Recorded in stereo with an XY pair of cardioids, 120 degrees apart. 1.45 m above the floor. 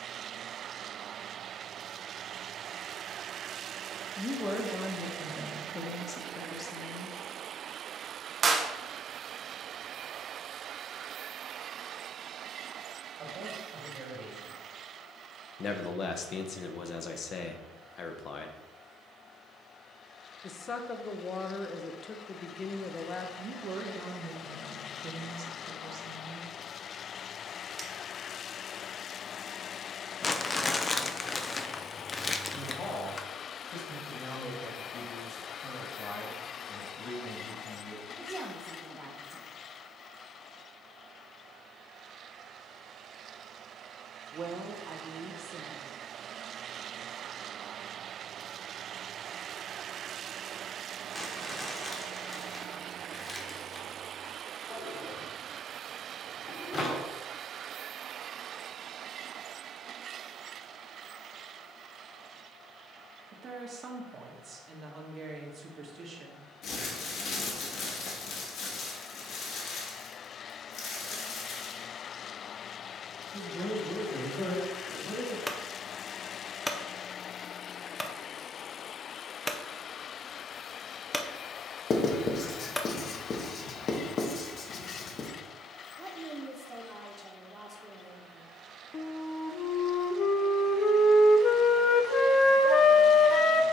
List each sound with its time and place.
4.2 s a woman speaking: 25° left, 1.2 m
8.4 s a clap: 30° right, 0.9 m
13.2 s a man speaking: 45° right, 2.5 m
15.6 s a man speaking: 50° left, 0.9 m
20.4 s a woman speaking: 35° left, 0.8 m
23.4 s a woman speaking: 55° right, 1.3 m
27.8 s a finger snap: 25° right, 1.6 m
30.2 s crumpling: 25° left, 0.5 m
32.5 s a man speaking: 55° left, 2 m
38.2 s a woman speaking: 10° right, 1.1 m
44.3 s a woman speaking: 50° right, 1.1 m
51.1 s crumpling: 15° left, 1.3 m
54.7 s a drawer: 45° left, 1.6 m
63.3 s a woman speaking: 40° right, 1.6 m
66.6 s crumpling: 70° left, 1.7 m
73.3 s a man speaking: 70° left, 2.5 m
75.5 s a clunk: 5° left, 0.6 m
81.9 s writing: 50° left, 1.1 m
86.0 s a woman speaking: 20° right, 1.4 m
88.9 s a flute: 40° left, 0.7 m